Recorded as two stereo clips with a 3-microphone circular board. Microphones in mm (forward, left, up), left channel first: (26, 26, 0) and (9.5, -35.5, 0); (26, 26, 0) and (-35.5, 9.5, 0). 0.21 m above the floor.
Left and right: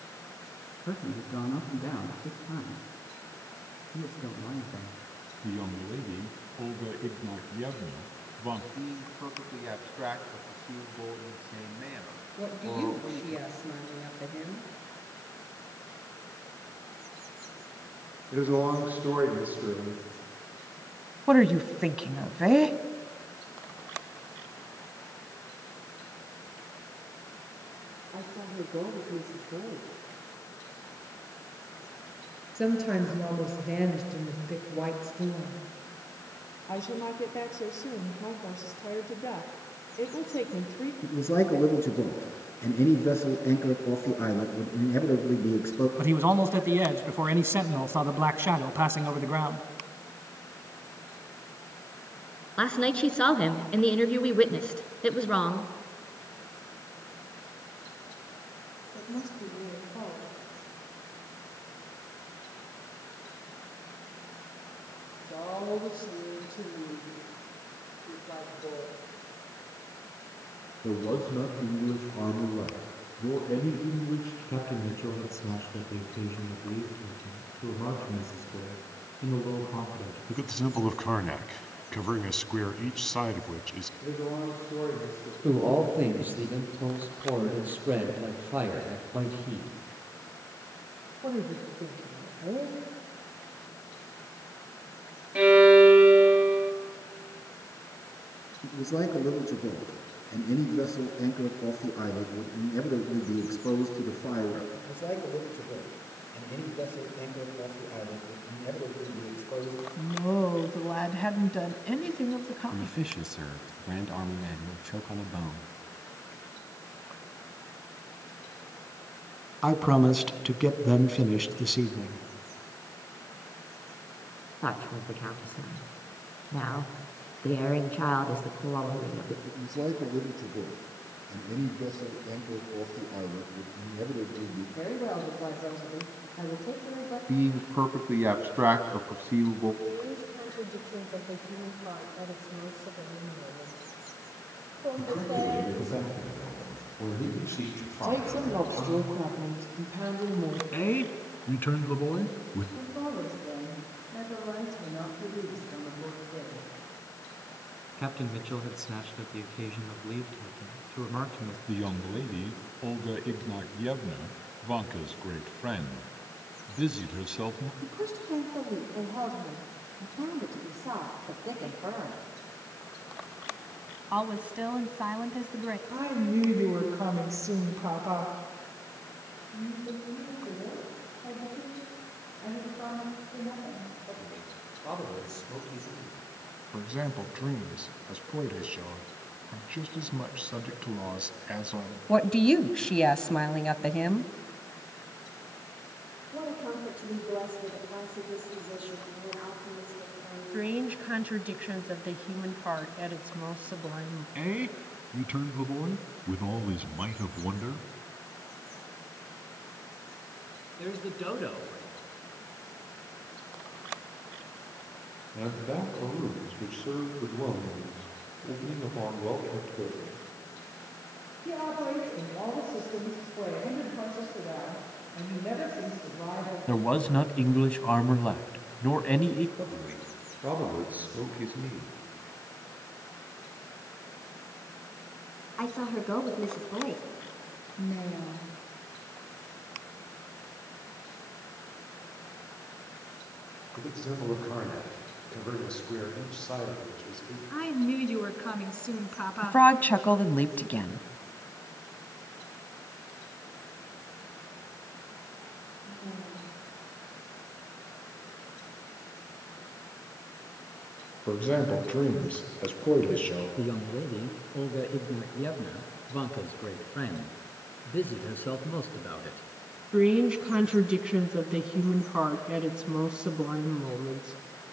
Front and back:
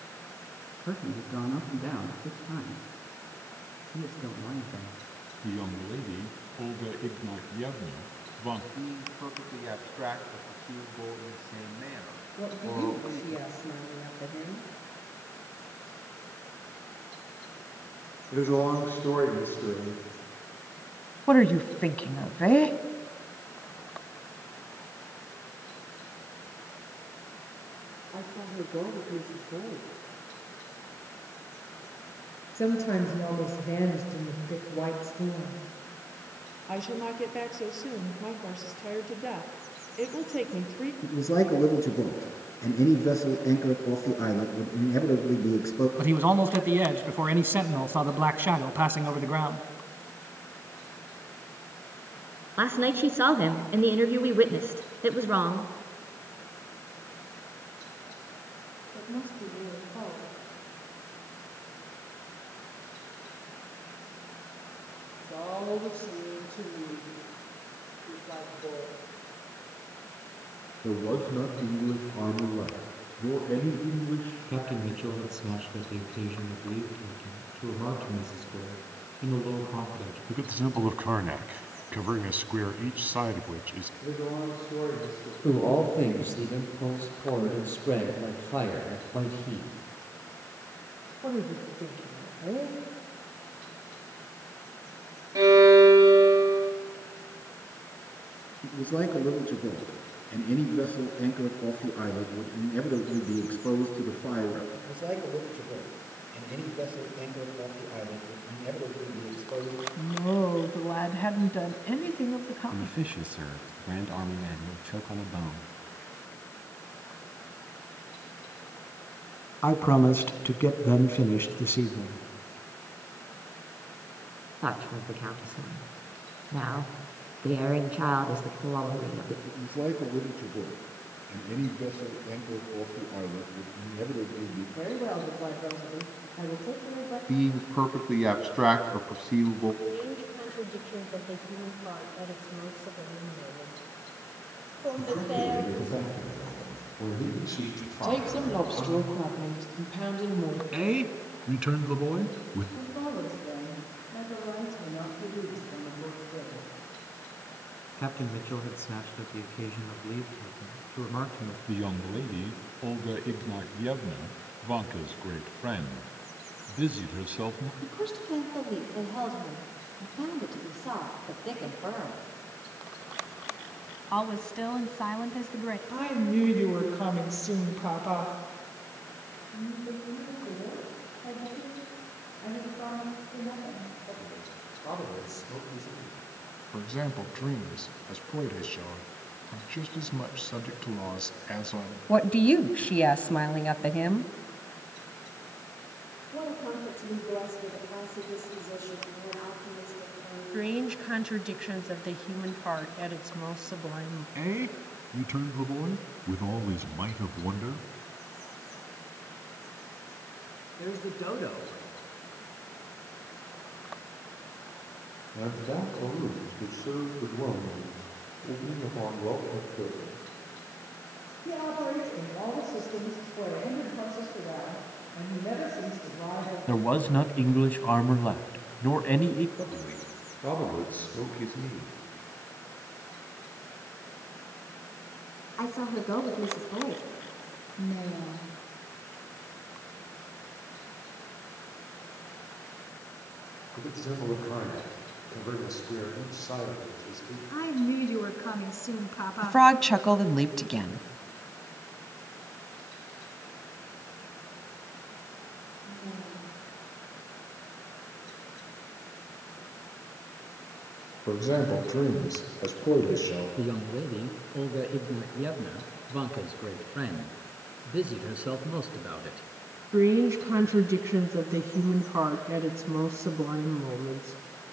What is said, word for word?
Curtain has gone up and down six times. He is still anything. The young lady, Olga Ignatyevna, von being perfectly abstract but perceivable in the same manner. What do you wish? She asked, smiling up at him. It is a long story, Mister A. What are you thinking of, eh? I saw her go with Missus Gold. Sometimes he almost vanished in the thick white storm. I shall not get back so soon. My horse is tired to death. It will take me three... It was like a little Gibraltar, and any vessel anchored off the island would inevitably be exposed. But he was almost at the edge before any sentinel saw the black shadow passing over the ground. Last night she saw him, in the interview we witnessed. It was wrong. It must be really cold. It's all the same to me, replied the boy. There was not English armor left, nor any English. Captain Mitchell had snatched at the occasion of the occasion to remark to Missus Gray in a low confidence. Look at the symbol of Karnak, covering a square each side of which is... It is a long story, Mister Through all things the impulse poured and spread like fire at white heat. What are you thinking of, eh? It was like a little Gibraltar, and any vessel anchored off the island would inevitably be exposed to the fire. It was like a little Gibraltar, and any vessel anchored off the island would inevitably be exposed. No, the lad hadn't done anything of the kind. When the fish is served, the Grand Army man will choke on a bone. I promised to get them finished this evening. Such was the Countess now. Now, the erring child is the corollary of it. It was like a little Gibraltar, and any vessel anchored off the island would inevitably be... Very well, replied Rosalie. I will take the rebuttal. Being perfectly abstract or perceivable. Strange contradictions of the human heart at its most sublime moment. From the fair... Take some lobster or crab meat and pound in more. Eh? Returned the boy. With the follows then, that the lights were not produced on the board day. Captain Mitchell had snatched at the occasion of leave-taking to remark to Miss the young lady, Olga Ignatyevna, Vanka's great friend, busied herself. He pushed against the leaf and held him, and found it to be soft but thick and firm. All was still and silent as the grave. I knew you were coming soon, Papa. You've been here I did. I have promised for nothing. Probably it's smoky something. For example, dreams, as Freud has shown, are just as much subject to laws as are... What do you? She asked, smiling up at him. What a comfort to be blessed with a classic disposition and an optimistic mind. Strange contradictions of the human heart at its most sublime. Eh? Returned the boy, with all his might of wonder. There's the dodo. And back are rooms which serve the dwelling, opening upon well-kept buildings. He operates in all the systems for a hundred punches per hour, and he never seems to ride. There was not English armor left, nor any equal. Roberts spoke his need. I saw her go with Missus Boyd. No. Look at the symbol of Karnak, covering a square each side of which is eight. I knew you were coming soon, Papa. The frog chuckled and leaped again. For example, dreams, as Freud has shown. The young lady, Olga Ignatyevna, Vanka's great friend, busied herself most about it. Strange contradictions of the human heart at its most sublime moments.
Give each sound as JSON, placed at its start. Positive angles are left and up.
{"t": 0.8, "sound": "a man speaking", "azimuth_deg": 95, "distance_m": 2.0}
{"t": 5.4, "sound": "a man speaking", "azimuth_deg": -90, "distance_m": 1.3}
{"t": 8.8, "sound": "a man speaking", "azimuth_deg": -140, "distance_m": 1.7}
{"t": 12.4, "sound": "a woman speaking", "azimuth_deg": -20, "distance_m": 4.0}
{"t": 18.3, "sound": "a man speaking", "azimuth_deg": -40, "distance_m": 7.0}
{"t": 21.3, "sound": "a woman speaking", "azimuth_deg": -30, "distance_m": 1.1}
{"t": 28.1, "sound": "a woman speaking", "azimuth_deg": -95, "distance_m": 5.5}
{"t": 32.5, "sound": "a woman speaking", "azimuth_deg": -25, "distance_m": 3.5}
{"t": 36.7, "sound": "a woman speaking", "azimuth_deg": 110, "distance_m": 3.5}
{"t": 41.0, "sound": "a man speaking", "azimuth_deg": 35, "distance_m": 2.5}
{"t": 46.0, "sound": "a man speaking", "azimuth_deg": -130, "distance_m": 1.3}
{"t": 52.6, "sound": "a woman speaking", "azimuth_deg": 145, "distance_m": 2.5}
{"t": 58.9, "sound": "a woman speaking", "azimuth_deg": 80, "distance_m": 8.5}
{"t": 65.2, "sound": "a woman speaking", "azimuth_deg": 80, "distance_m": 5.5}
{"t": 70.8, "sound": "a man speaking", "azimuth_deg": 70, "distance_m": 3.5}
{"t": 74.5, "sound": "a man speaking", "azimuth_deg": 115, "distance_m": 7.0}
{"t": 80.3, "sound": "a man speaking", "azimuth_deg": 155, "distance_m": 1.2}
{"t": 84.0, "sound": "a man speaking", "azimuth_deg": 25, "distance_m": 5.5}
{"t": 85.4, "sound": "a man speaking", "azimuth_deg": -45, "distance_m": 6.0}
{"t": 91.2, "sound": "a woman speaking", "azimuth_deg": -100, "distance_m": 5.0}
{"t": 95.3, "sound": "a violin", "azimuth_deg": -170, "distance_m": 2.5}
{"t": 98.6, "sound": "a man speaking", "azimuth_deg": 75, "distance_m": 3.0}
{"t": 104.7, "sound": "a man speaking", "azimuth_deg": 120, "distance_m": 5.0}
{"t": 110.0, "sound": "a woman speaking", "azimuth_deg": 15, "distance_m": 1.1}
{"t": 112.7, "sound": "a man speaking", "azimuth_deg": -170, "distance_m": 1.0}
{"t": 119.6, "sound": "a man speaking", "azimuth_deg": -15, "distance_m": 1.9}
{"t": 124.6, "sound": "a woman speaking", "azimuth_deg": 130, "distance_m": 2.5}
{"t": 129.4, "sound": "a man speaking", "azimuth_deg": -105, "distance_m": 4.0}
{"t": 134.8, "sound": "a woman speaking", "azimuth_deg": 55, "distance_m": 8.5}
{"t": 137.3, "sound": "a man speaking", "azimuth_deg": -90, "distance_m": 1.2}
{"t": 139.8, "sound": "a woman speaking", "azimuth_deg": -90, "distance_m": 7.5}
{"t": 145.0, "sound": "a man speaking", "azimuth_deg": 30, "distance_m": 8.5}
{"t": 148.0, "sound": "a woman speaking", "azimuth_deg": -60, "distance_m": 6.5}
{"t": 150.7, "sound": "a man speaking", "azimuth_deg": 120, "distance_m": 2.5}
{"t": 152.8, "sound": "a woman speaking", "azimuth_deg": -10, "distance_m": 9.5}
{"t": 158.0, "sound": "a man speaking", "azimuth_deg": -20, "distance_m": 2.0}
{"t": 161.7, "sound": "a man speaking", "azimuth_deg": -165, "distance_m": 1.1}
{"t": 167.8, "sound": "a woman speaking", "azimuth_deg": -70, "distance_m": 8.0}
{"t": 174.1, "sound": "a woman speaking", "azimuth_deg": -50, "distance_m": 1.2}
{"t": 175.9, "sound": "a woman speaking", "azimuth_deg": -75, "distance_m": 6.0}
{"t": 179.5, "sound": "a woman speaking", "azimuth_deg": 5, "distance_m": 9.5}
{"t": 184.1, "sound": "a man speaking", "azimuth_deg": -5, "distance_m": 6.5}
{"t": 186.7, "sound": "a man speaking", "azimuth_deg": -50, "distance_m": 1.4}
{"t": 192.1, "sound": "a woman speaking", "azimuth_deg": 20, "distance_m": 1.0}
{"t": 196.3, "sound": "a woman speaking", "azimuth_deg": -35, "distance_m": 8.0}
{"t": 200.5, "sound": "a woman speaking", "azimuth_deg": -105, "distance_m": 1.0}
{"t": 204.3, "sound": "a man speaking", "azimuth_deg": -160, "distance_m": 1.3}
{"t": 210.8, "sound": "a man speaking", "azimuth_deg": 5, "distance_m": 2.5}
{"t": 215.3, "sound": "a man speaking", "azimuth_deg": -5, "distance_m": 6.0}
{"t": 221.4, "sound": "a woman speaking", "azimuth_deg": 5, "distance_m": 6.5}
{"t": 226.7, "sound": "a man speaking", "azimuth_deg": 30, "distance_m": 1.2}
{"t": 229.6, "sound": "a man speaking", "azimuth_deg": -45, "distance_m": 4.0}
{"t": 235.6, "sound": "a woman speaking", "azimuth_deg": 5, "distance_m": 2.0}
{"t": 237.8, "sound": "a woman speaking", "azimuth_deg": 40, "distance_m": 4.0}
{"t": 243.8, "sound": "a man speaking", "azimuth_deg": 0, "distance_m": 7.5}
{"t": 247.5, "sound": "a woman speaking", "azimuth_deg": 5, "distance_m": 2.5}
{"t": 249.4, "sound": "a woman speaking", "azimuth_deg": 95, "distance_m": 1.1}
{"t": 255.8, "sound": "a woman speaking", "azimuth_deg": 25, "distance_m": 9.5}
{"t": 261.3, "sound": "a man speaking", "azimuth_deg": 5, "distance_m": 4.5}
{"t": 263.6, "sound": "a man speaking", "azimuth_deg": 130, "distance_m": 2.5}
{"t": 269.9, "sound": "a woman speaking", "azimuth_deg": -175, "distance_m": 1.4}